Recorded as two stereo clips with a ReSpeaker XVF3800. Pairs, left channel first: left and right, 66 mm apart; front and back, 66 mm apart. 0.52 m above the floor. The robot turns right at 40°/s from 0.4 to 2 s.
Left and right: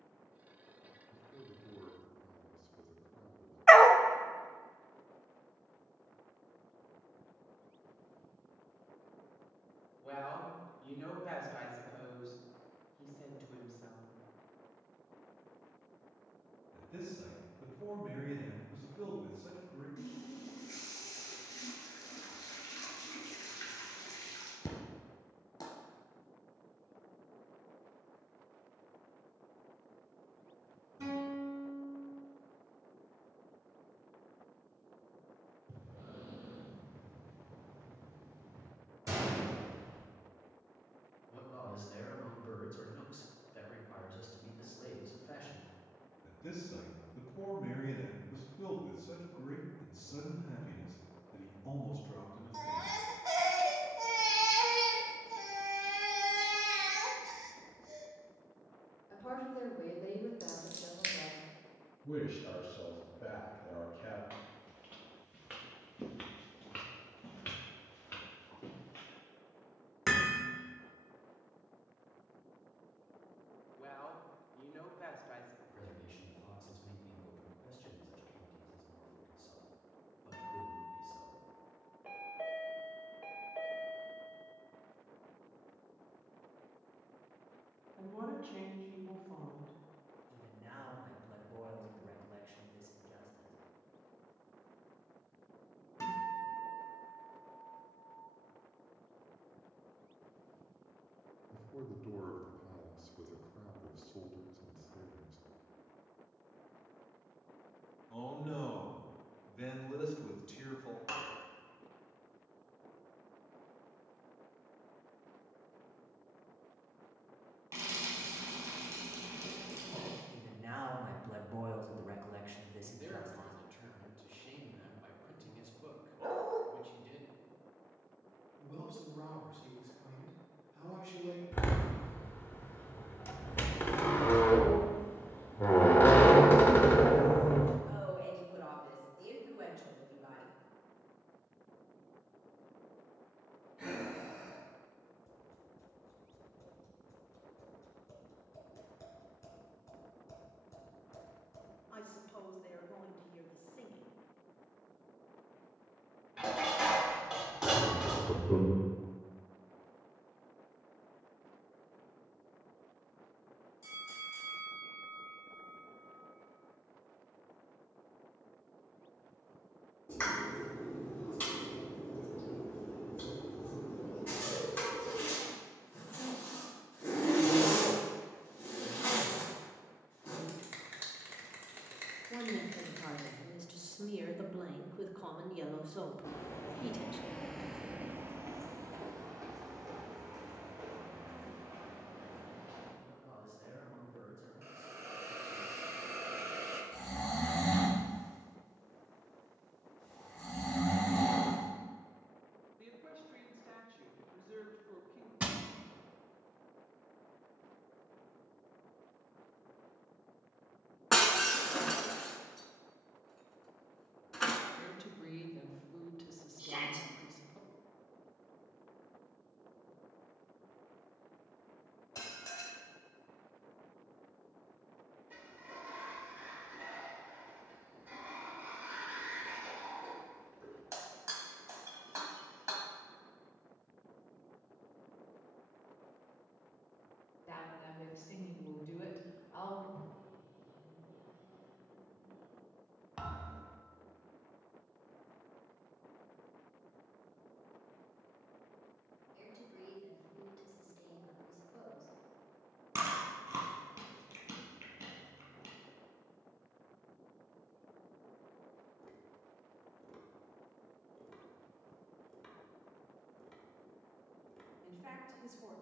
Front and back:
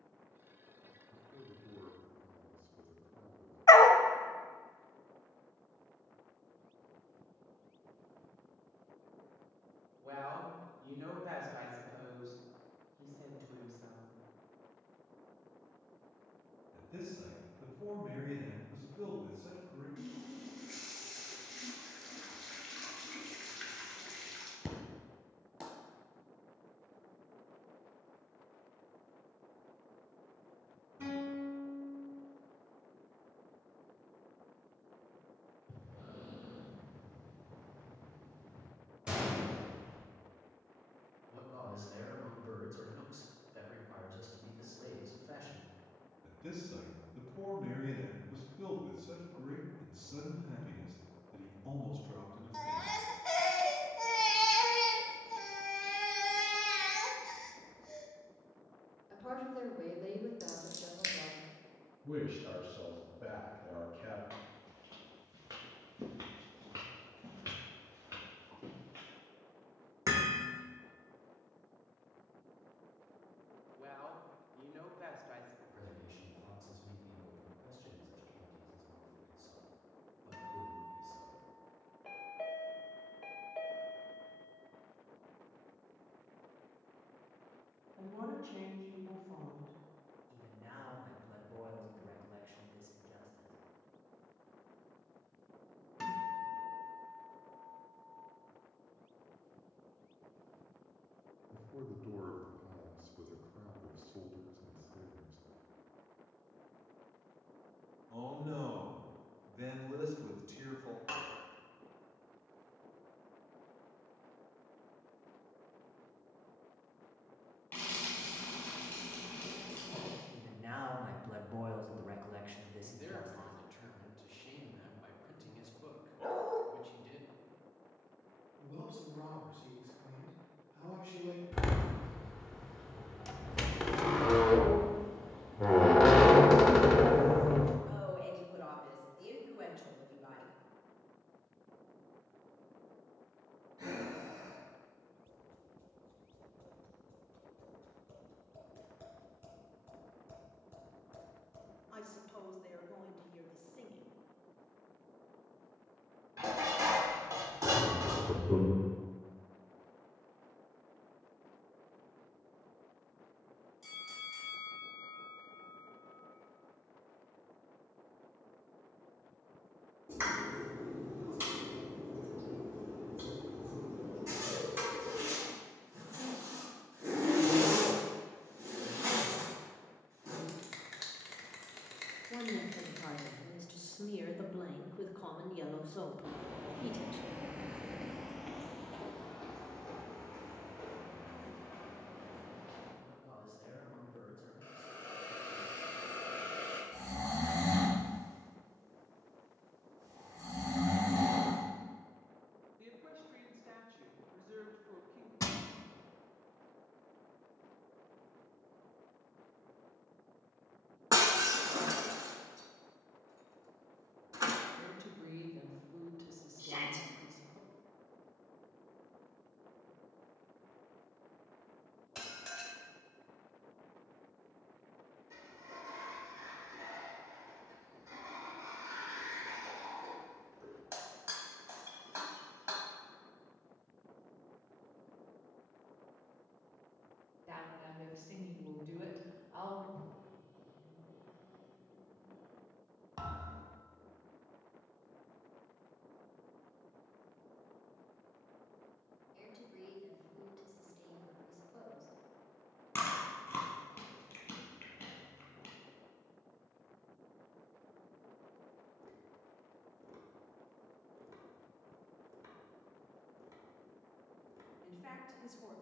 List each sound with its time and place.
1.1 s a man speaking: 160° left, 1.0 m; by 3.6 s 165° right, 1.0 m
3.7 s a dog barking: 5° left, 0.5 m
10.0 s a woman speaking: 170° left, 2.5 m
16.7 s a man speaking: 135° right, 2 m
20.0 s a running tap: 90° left, 1.7 m
24.6 s an explosion: 95° left, 1.6 m
31.0 s a guitar: 125° right, 3 m
35.7 s breathing: 65° right, 1.9 m
39.1 s a gunshot: 105° right, 2.5 m
41.3 s a man speaking: 155° left, 2.5 m
46.2 s a man speaking: 100° left, 3 m
52.5 s a baby crying: 80° right, 0.8 m
59.1 s a woman speaking: 85° left, 0.9 m
60.4 s scissors: 150° right, 1.1 m
62.0 s a man speaking: 125° left, 2.5 m
64.3 s footsteps: 135° right, 1.6 m; by 69.1 s 135° left, 3 m
70.1 s hammering: straight behind, 1.0 m
73.8 s a woman speaking: 135° left, 0.8 m
75.7 s a man speaking: 165° left, 3 m
80.3 s a guitar: 100° left, 1.3 m
82.0 s a chime: 100° right, 1.0 m
88.0 s a woman speaking: 160° right, 2.5 m
90.3 s a man speaking: 130° right, 1.5 m
96.0 s a guitar: 90° left, 1.1 m
101.5 s a man speaking: 170° right, 0.9 m
108.1 s a man speaking: 165° left, 1.3 m
111.1 s dishes clattering: 115° right, 2.5 m
117.7 s frying: 60° right, 3 m
120.3 s a man speaking: 125° right, 0.9 m
122.8 s a man speaking: 85° right, 1.2 m
126.2 s a dog barking: 100° right, 1.3 m
128.6 s a man speaking: 125° right, 2.5 m
131.5 s a door slam: 85° left, 0.7 m
137.9 s a woman speaking: 95° right, 2 m
143.8 s breathing: 165° right, 1.9 m
145.3 s tapping: 125° left, 2 m
151.9 s a woman speaking: 60° left, 0.9 m
156.4 s dishes clattering: 170° right, 0.9 m
157.8 s laughter: 155° left, 1.1 m
163.8 s a bell: 90° right, 3 m
170.1 s a pop: 140° left, 1.7 m
174.3 s a zipper: 150° left, 3 m
180.5 s a finger snap: 90° right, 1.2 m
182.3 s a woman speaking: 35° right, 0.8 m
186.2 s footsteps: 120° left, 1.0 m; by 192.9 s 75° right, 3 m
193.0 s a man speaking: 70° right, 2 m
194.6 s a hiss: 55° right, 1.0 m
196.9 s snoring: 170° left, 2 m
202.8 s a woman speaking: 140° right, 0.8 m
205.4 s crushing: 25° right, 0.7 m
211.1 s breaking glass: 175° left, 0.8 m
214.8 s a woman speaking: straight behind, 1.0 m
216.6 s a shout: 150° right, 1.0 m
222.2 s dishes clattering: 95° left, 1.1 m
225.3 s a sliding door: 145° right, 1.0 m
230.9 s breaking glass: 130° right, 1.2 m
237.5 s a woman speaking: 135° left, 1.6 m
239.9 s a microwave: 50° right, 1.8 m
243.2 s a thud: 170° right, 0.9 m
249.3 s a woman speaking: 90° right, 2 m
252.9 s chewing: 55° right, 1.9 m
259.0 s tapping: 170° left, 1.3 m
264.8 s a woman speaking: 95° right, 1.5 m